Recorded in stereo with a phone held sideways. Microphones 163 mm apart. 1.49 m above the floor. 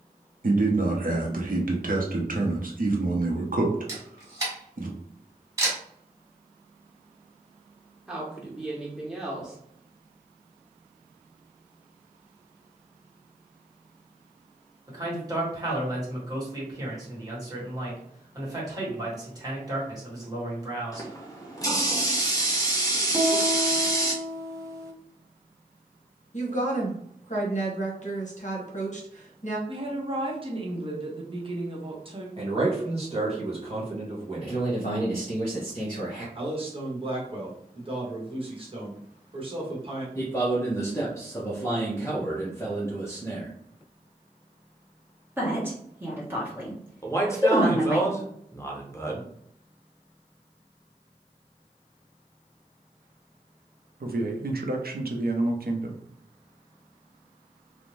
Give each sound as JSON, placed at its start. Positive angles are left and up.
{"t": 0.4, "sound": "a man speaking", "side_deg": -60, "distance_m": 0.7}
{"t": 3.9, "sound": "a camera shutter", "side_deg": -20, "distance_m": 1.8}
{"t": 8.1, "sound": "a woman speaking", "side_deg": -5, "distance_m": 0.6}
{"t": 14.9, "sound": "a man speaking", "side_deg": -20, "distance_m": 1.4}
{"t": 20.9, "sound": "a running tap", "side_deg": 20, "distance_m": 0.7}
{"t": 23.1, "sound": "a piano", "side_deg": -20, "distance_m": 0.7}
{"t": 26.3, "sound": "a woman speaking", "side_deg": 50, "distance_m": 0.8}
{"t": 29.7, "sound": "a woman speaking", "side_deg": -35, "distance_m": 0.8}
{"t": 32.4, "sound": "a man speaking", "side_deg": -35, "distance_m": 1.2}
{"t": 34.4, "sound": "a man speaking", "side_deg": 45, "distance_m": 0.9}
{"t": 36.4, "sound": "a man speaking", "side_deg": -35, "distance_m": 1.0}
{"t": 40.1, "sound": "a man speaking", "side_deg": 15, "distance_m": 0.6}
{"t": 45.4, "sound": "a woman speaking", "side_deg": -15, "distance_m": 1.1}
{"t": 47.0, "sound": "a man speaking", "side_deg": 15, "distance_m": 0.7}
{"t": 54.0, "sound": "a man speaking", "side_deg": -70, "distance_m": 0.5}